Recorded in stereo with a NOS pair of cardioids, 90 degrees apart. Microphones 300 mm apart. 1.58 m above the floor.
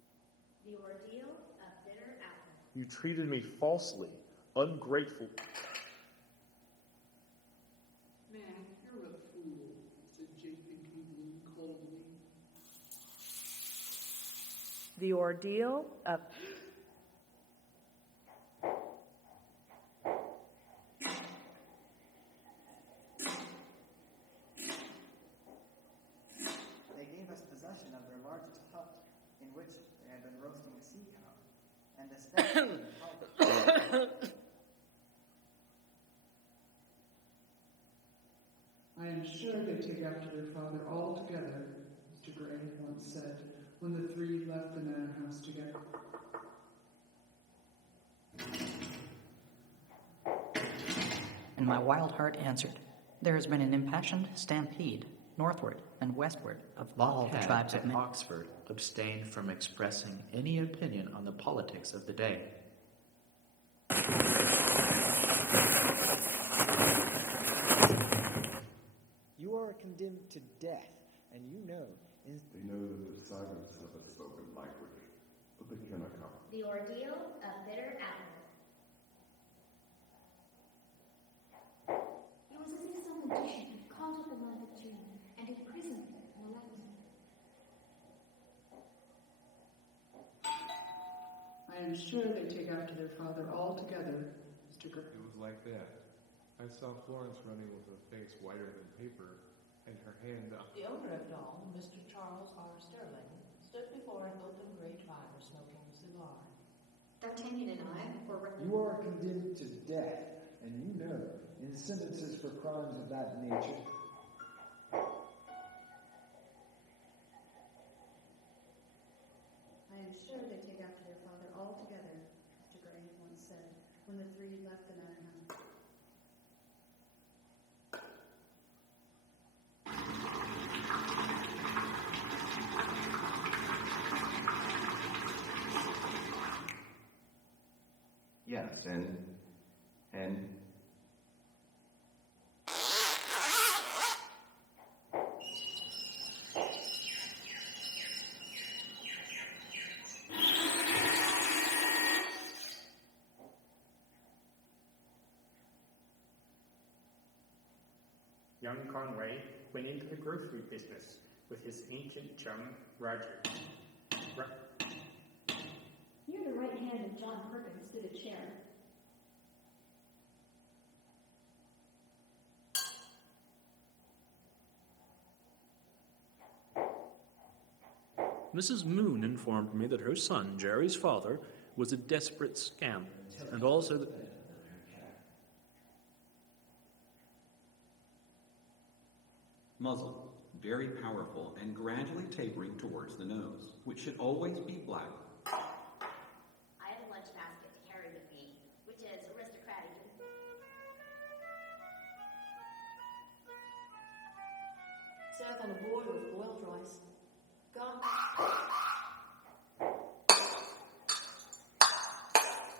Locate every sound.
0.6 s a woman speaking: 65° left, 3.5 m; by 2.6 s 50° left, 5.5 m
2.8 s a man speaking: 10° left, 0.7 m
5.4 s a camera shutter: 25° left, 2.5 m
8.3 s a woman speaking: 35° left, 5 m
12.6 s a running tap: 20° left, 3.5 m
15.0 s a woman speaking: 10° right, 0.5 m
16.3 s a gasp: 5° left, 3.5 m
21.0 s chopping: 10° right, 4 m
26.9 s a man speaking: 10° right, 3 m
32.4 s a cough: 40° right, 0.5 m
39.0 s a woman speaking: 20° right, 5 m
45.7 s knocking: 25° right, 1.9 m
48.3 s a rattle: 5° right, 6.5 m
51.6 s a man speaking: 65° right, 0.8 m
57.0 s a man speaking: 55° right, 1.0 m
63.9 s crumpling: 5° right, 0.6 m
69.4 s a man speaking: 20° right, 0.7 m
72.5 s a man speaking: 5° left, 3 m
76.5 s a woman speaking: 30° left, 7 m
82.5 s a woman speaking: 40° left, 6 m
86.7 s a snare drum: 10° right, 6 m
90.3 s a doorbell: 35° left, 3.5 m
91.7 s a woman speaking: 55° left, 4 m
95.1 s a man speaking: 65° right, 1.1 m
100.7 s a woman speaking: 20° left, 7.5 m
107.2 s a woman speaking: 50° right, 6 m
108.6 s a man speaking: 20° right, 2.5 m
113.8 s a piano: 35° left, 3.5 m
119.9 s a woman speaking: 10° left, 7.5 m
125.5 s chopping: 10° left, 4.5 m
129.9 s boiling: 60° right, 3 m
136.7 s a finger snap: 20° left, 1.3 m
138.5 s a man speaking: 5° left, 3 m
142.7 s a zipper: straight ahead, 1.0 m
145.4 s a bird: 25° right, 7 m
150.3 s a blender: 55° left, 4 m
152.3 s a squeak: 25° left, 7 m
158.6 s a man speaking: 10° right, 2 m
163.4 s hammering: 50° right, 3 m
166.3 s a woman speaking: 35° left, 3.5 m
172.8 s a bell: 65° left, 4.5 m
178.5 s a man speaking: 55° right, 0.6 m
183.1 s a man speaking: 15° right, 6.5 m
189.8 s a man speaking: 45° left, 2.0 m
195.5 s cutlery clinking: 15° left, 3.5 m
196.8 s a woman speaking: 55° left, 5 m
200.2 s a flute: 45° right, 2.0 m
205.3 s a woman speaking: 25° right, 5.5 m
208.0 s an alarm: 15° right, 6 m
210.3 s hammering: 30° right, 1.5 m